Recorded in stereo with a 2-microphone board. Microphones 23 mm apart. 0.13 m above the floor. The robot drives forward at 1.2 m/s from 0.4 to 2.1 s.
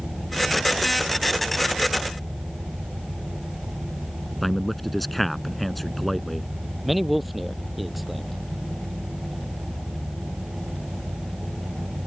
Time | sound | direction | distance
4.4 | a man speaking | 5° left (ahead or behind) | ?
6.8 | a man speaking | 5° right (ahead or behind) | ?